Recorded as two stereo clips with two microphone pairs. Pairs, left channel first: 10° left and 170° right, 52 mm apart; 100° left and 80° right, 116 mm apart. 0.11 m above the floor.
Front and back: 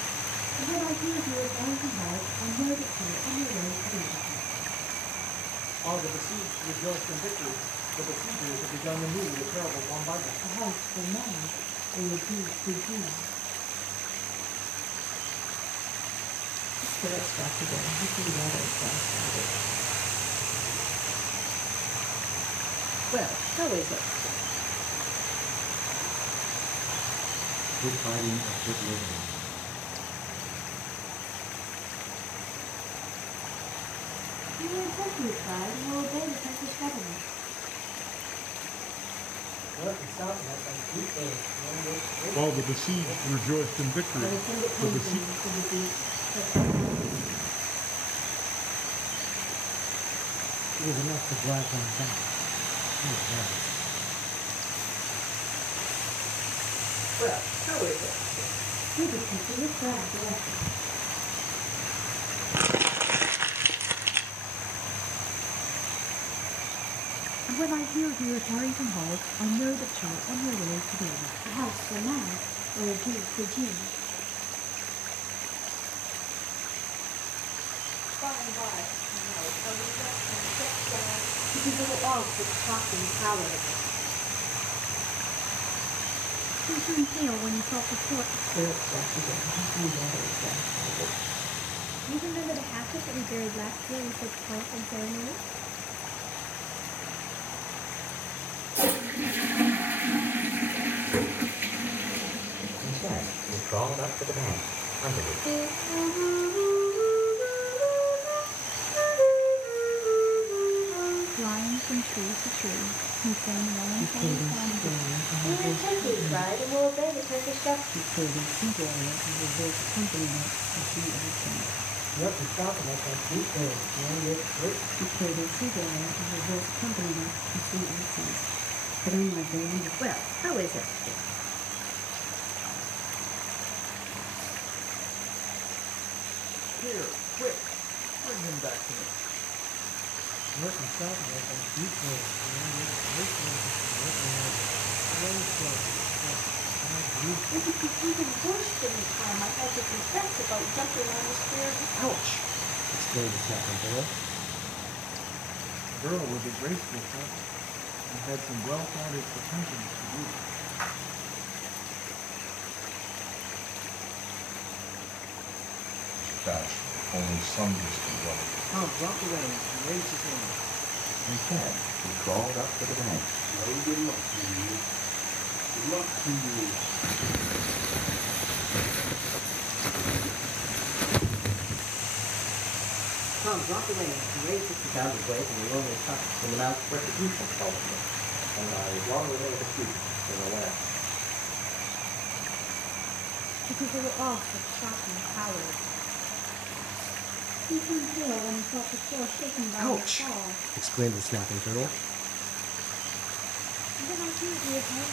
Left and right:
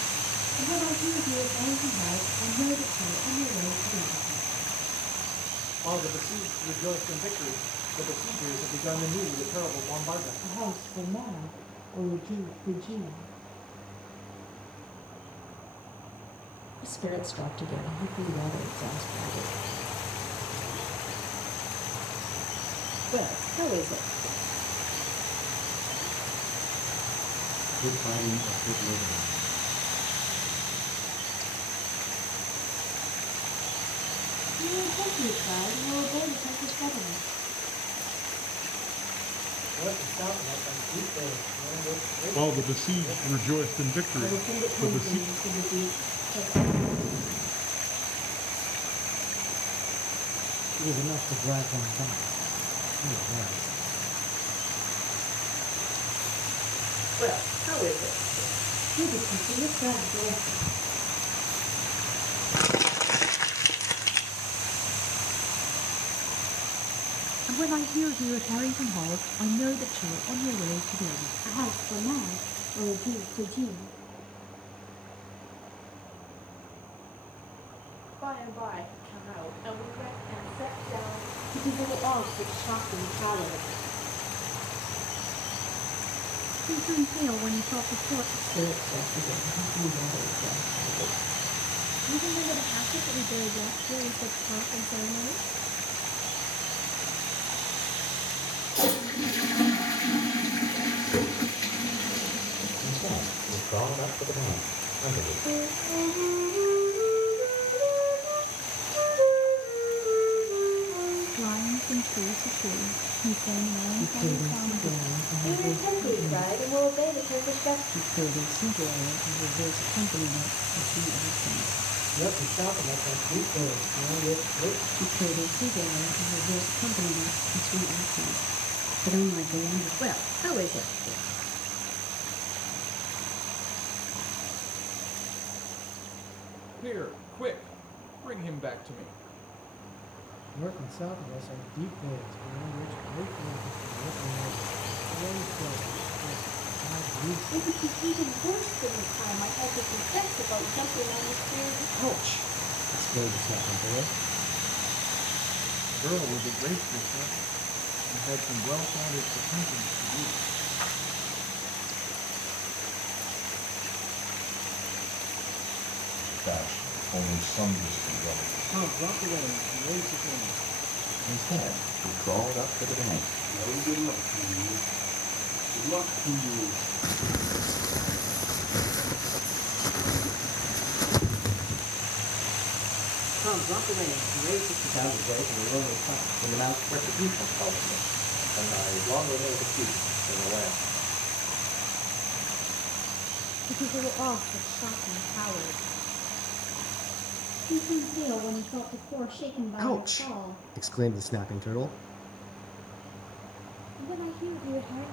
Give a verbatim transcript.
All the besieged rejoiced in victory. The besiegers had begun anew the terrible bombardment. The house for man aurait pu fugir. The spirits got together with the water fast habit. Well, how is it? Good fighting or good living. You were intentionally proud and will obey the Turkish government. All the besieged rejoiced in victory. The besieged. It was enough to drive them back. He was right. Well, how is it? He was continued back, yes. And when I hear you at Harrington Hall, I know that you're on your way to the a house for man or a Jew for Jew. By and by, I know, I will get and step down to be all off with shocking cowards. You turned pale when you thought the court. Still slept again. He never again. Do you remember the hatchet that we buried last year in such pomp and ceremony? Instead, we crawled up to the bank, under it. Flying from tree to tree, he sang melancholy songs. We are Turkey's bride and will obey the Turkish government. He played a simple air and revealed accompaniment as she sang. Yep, he's talking about that sweet bird. He played a simple air and revealed accompaniment and sweet accents. But unlike the wonder, well, how is it? Here, quick, bring him back to me. North and south of us are deep hills, around which great mountains and open waters, very close, it would be even worse than the time I had to confess about jumping on the stairs. Ouch! Explained the second girl. The girl was a graceful person and had some well-founded pretensions to beauty. Fast, only some distant way. Tom dropped away and raised his hand. Instead, he crawled up to the bank. Well, good luck to you. Good luck to you. Tom dropped away and raised his hand. Found his way from the lonely top in the mouth where the people felt it, and lies longer than the feet than the west. Because they were all such shocking cowards. He turned pale when he felt the floor shaken by the fall. Exclaimed the snapping turtle. And then I heard the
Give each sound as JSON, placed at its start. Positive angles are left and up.
{"t": 0.6, "sound": "a woman speaking", "azimuth_deg": 15, "distance_m": 6.5}
{"t": 5.8, "sound": "a man speaking", "azimuth_deg": 35, "distance_m": 7.0}
{"t": 10.4, "sound": "a woman speaking", "azimuth_deg": 15, "distance_m": 4.5}
{"t": 16.8, "sound": "a woman speaking", "azimuth_deg": 65, "distance_m": 4.5}
{"t": 23.1, "sound": "a woman speaking", "azimuth_deg": -90, "distance_m": 2.5}
{"t": 27.8, "sound": "a man speaking", "azimuth_deg": 75, "distance_m": 4.5}
{"t": 34.6, "sound": "a woman speaking", "azimuth_deg": 150, "distance_m": 3.0}
{"t": 39.8, "sound": "a man speaking", "azimuth_deg": 5, "distance_m": 8.0}
{"t": 42.4, "sound": "a man speaking", "azimuth_deg": 40, "distance_m": 1.1}
{"t": 44.2, "sound": "a woman speaking", "azimuth_deg": 25, "distance_m": 4.5}
{"t": 46.5, "sound": "an explosion", "azimuth_deg": -165, "distance_m": 1.2}
{"t": 50.8, "sound": "a man speaking", "azimuth_deg": -20, "distance_m": 2.5}
{"t": 57.2, "sound": "a woman speaking", "azimuth_deg": 20, "distance_m": 9.5}
{"t": 59.0, "sound": "a woman speaking", "azimuth_deg": 20, "distance_m": 7.0}
{"t": 60.6, "sound": "crumpling", "azimuth_deg": 160, "distance_m": 1.1}
{"t": 67.5, "sound": "a woman speaking", "azimuth_deg": 25, "distance_m": 1.2}
{"t": 71.5, "sound": "a woman speaking", "azimuth_deg": 130, "distance_m": 1.7}
{"t": 78.2, "sound": "a woman speaking", "azimuth_deg": 20, "distance_m": 10.0}
{"t": 81.5, "sound": "a woman speaking", "azimuth_deg": 135, "distance_m": 4.0}
{"t": 86.7, "sound": "a woman speaking", "azimuth_deg": -60, "distance_m": 1.2}
{"t": 88.3, "sound": "a woman speaking", "azimuth_deg": 55, "distance_m": 8.5}
{"t": 92.1, "sound": "a woman speaking", "azimuth_deg": 70, "distance_m": 1.8}
{"t": 98.8, "sound": "a toilet flushing", "azimuth_deg": 150, "distance_m": 2.0}
{"t": 102.8, "sound": "a man speaking", "azimuth_deg": 125, "distance_m": 6.5}
{"t": 105.5, "sound": "a flute", "azimuth_deg": -40, "distance_m": 3.5}
{"t": 111.4, "sound": "a woman speaking", "azimuth_deg": 75, "distance_m": 1.4}
{"t": 113.9, "sound": "a woman speaking", "azimuth_deg": 90, "distance_m": 3.0}
{"t": 115.4, "sound": "a woman speaking", "azimuth_deg": 95, "distance_m": 7.0}
{"t": 117.9, "sound": "a woman speaking", "azimuth_deg": 55, "distance_m": 2.5}
{"t": 122.1, "sound": "a man speaking", "azimuth_deg": 55, "distance_m": 9.5}
{"t": 125.0, "sound": "a woman speaking", "azimuth_deg": 5, "distance_m": 2.0}
{"t": 130.0, "sound": "a woman speaking", "azimuth_deg": 90, "distance_m": 1.2}
{"t": 136.8, "sound": "a man speaking", "azimuth_deg": 15, "distance_m": 3.5}
{"t": 140.5, "sound": "a man speaking", "azimuth_deg": 135, "distance_m": 2.0}
{"t": 147.5, "sound": "a woman speaking", "azimuth_deg": 105, "distance_m": 4.0}
{"t": 151.9, "sound": "a man speaking", "azimuth_deg": -55, "distance_m": 3.0}
{"t": 155.9, "sound": "a man speaking", "azimuth_deg": -120, "distance_m": 1.8}
{"t": 160.8, "sound": "a clap", "azimuth_deg": 65, "distance_m": 5.0}
{"t": 166.2, "sound": "a man speaking", "azimuth_deg": 100, "distance_m": 6.5}
{"t": 168.7, "sound": "a man speaking", "azimuth_deg": -75, "distance_m": 2.5}
{"t": 171.3, "sound": "a man speaking", "azimuth_deg": 65, "distance_m": 5.5}
{"t": 173.5, "sound": "a man speaking", "azimuth_deg": 25, "distance_m": 9.5}
{"t": 177.0, "sound": "crumpling", "azimuth_deg": 60, "distance_m": 0.5}
{"t": 183.4, "sound": "a man speaking", "azimuth_deg": -140, "distance_m": 2.0}
{"t": 184.8, "sound": "a man speaking", "azimuth_deg": 100, "distance_m": 5.0}
{"t": 186.9, "sound": "a man speaking", "azimuth_deg": 15, "distance_m": 7.0}
{"t": 193.7, "sound": "a woman speaking", "azimuth_deg": 150, "distance_m": 2.0}
{"t": 197.7, "sound": "a woman speaking", "azimuth_deg": 80, "distance_m": 3.0}
{"t": 199.8, "sound": "a man speaking", "azimuth_deg": 115, "distance_m": 1.2}
{"t": 204.0, "sound": "a woman speaking", "azimuth_deg": -80, "distance_m": 2.0}